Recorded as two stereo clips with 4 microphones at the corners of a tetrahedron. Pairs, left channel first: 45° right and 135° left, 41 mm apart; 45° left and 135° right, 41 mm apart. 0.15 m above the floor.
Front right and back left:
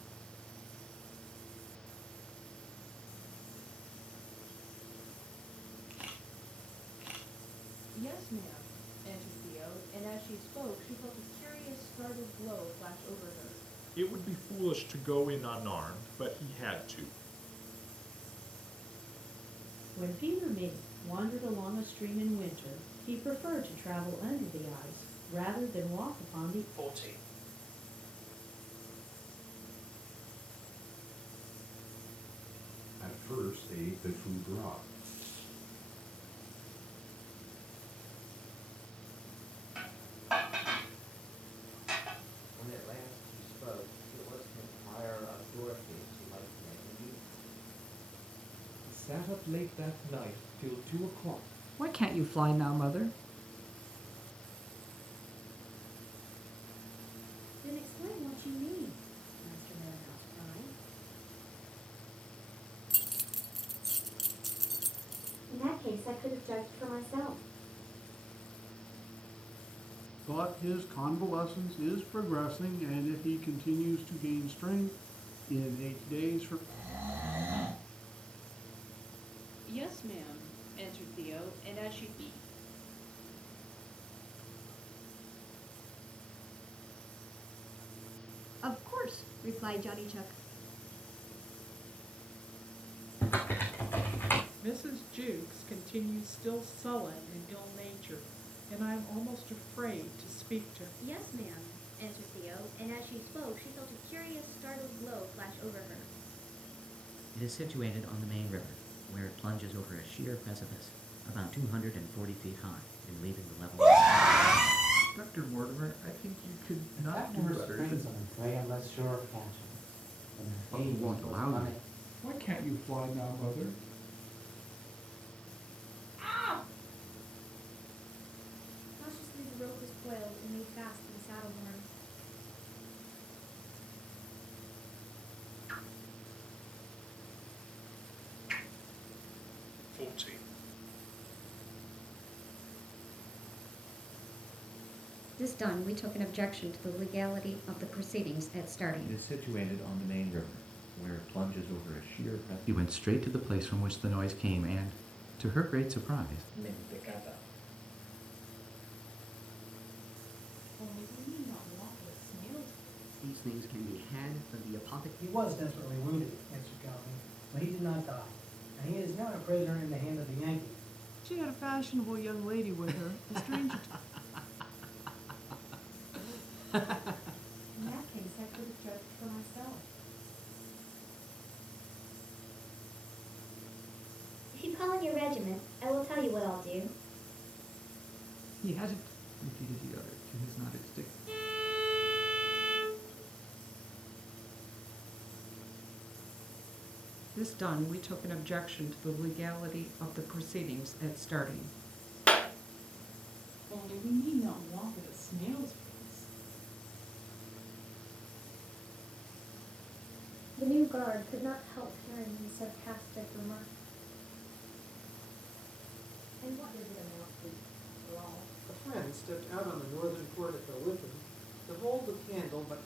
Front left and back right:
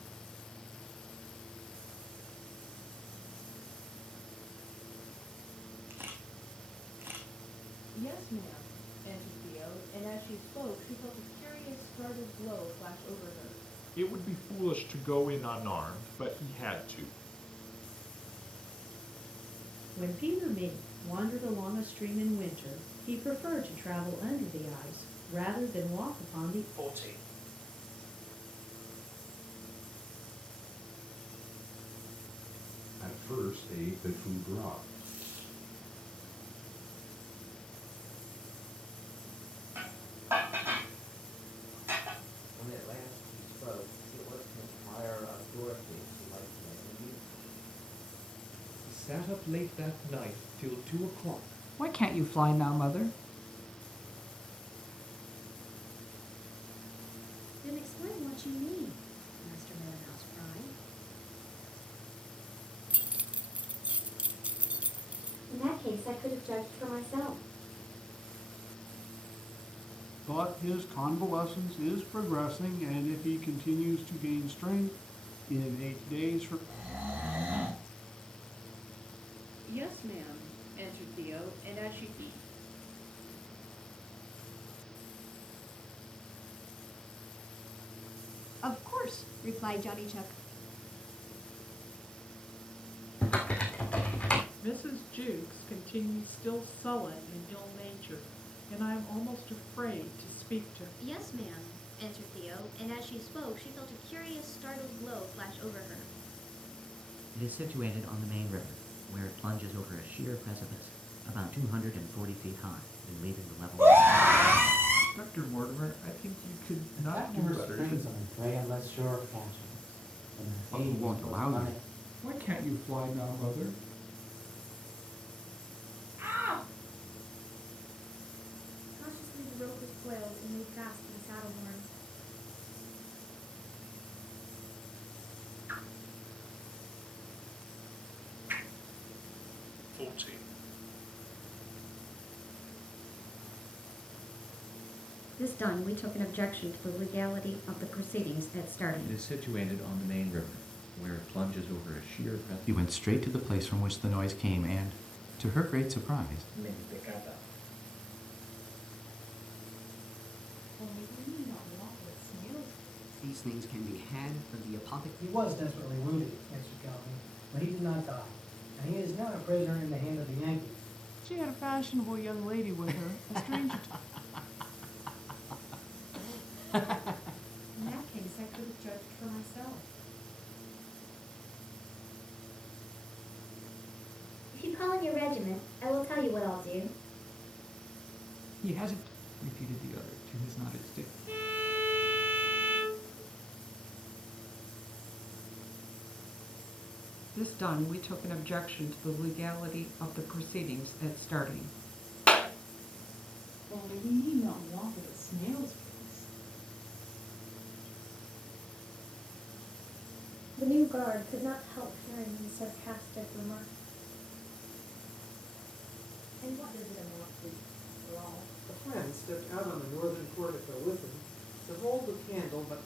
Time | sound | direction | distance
5.9 | a camera shutter | 160° right | 2 m
7.9 | a woman speaking | 35° left | 5 m
14.0 | a man speaking | 35° left | 1.6 m
20.0 | a woman speaking | 175° left | 3 m
26.7 | a man speaking | 160° right | 6.5 m
33.0 | a man speaking | 170° left | 6.5 m
35.0 | a dropped coin | 170° left | 7.5 m
39.8 | dishes clattering | 150° right | 5 m
42.6 | a man speaking | 25° left | 5 m
48.9 | a man speaking | 155° left | 3.5 m
51.8 | a man speaking | 85° left | 1.2 m
57.6 | a woman speaking | 120° left | 3.5 m
62.9 | keys jangling | 135° right | 0.8 m
65.5 | a woman speaking | 160° left | 5 m
70.3 | a man speaking | 10° right | 1.5 m
76.7 | snoring | 165° left | 5 m
79.7 | a woman speaking | 115° right | 2.5 m
82.2 | whispering | 145° right | 4 m
88.6 | a woman speaking | 100° left | 1.5 m
93.2 | typing on a keyboard | 15° right | 4 m
94.6 | a woman speaking | 75° left | 2 m
101.0 | a woman speaking | 130° left | 2 m
107.3 | a man speaking | 135° right | 1.7 m
113.8 | a scream | 150° right | 7.5 m
115.2 | a man speaking | 80° left | 1.6 m
117.0 | a man speaking | 175° right | 7 m
120.7 | a man speaking | 150° left | 1.5 m
122.2 | a man speaking | 110° right | 3 m
126.2 | a shout | 140° right | 4 m
129.0 | a woman speaking | 130° right | 2.5 m
135.7 | a whoosh | 155° right | 3.5 m
139.9 | a man speaking | 165° right | 1.5 m
145.4 | a woman speaking | 45° left | 2 m
149.0 | a man speaking | 15° right | 3 m
152.7 | a man speaking | 140° left | 1.6 m
156.5 | a man speaking | 145° right | 3.5 m
160.8 | a woman speaking | 10° left | 4 m
163.2 | a man speaking | 140° left | 1.3 m
165.2 | a man speaking | straight behind | 7.5 m
171.2 | a woman speaking | 25° left | 1.0 m
172.9 | laughter | 85° left | 1.2 m
177.8 | a woman speaking | 135° left | 4 m
184.5 | a woman speaking | 70° left | 4 m
188.6 | a man speaking | 70° right | 1.3 m
191.3 | a violin | 160° right | 2.5 m
197.4 | a woman speaking | 65° left | 1.4 m
202.3 | a clap | straight ahead | 1.6 m
203.7 | a woman speaking | 55° left | 4 m
210.6 | a woman speaking | 175° right | 5 m
216.4 | a woman speaking | 170° left | 5 m
218.7 | a man speaking | 45° left | 5.5 m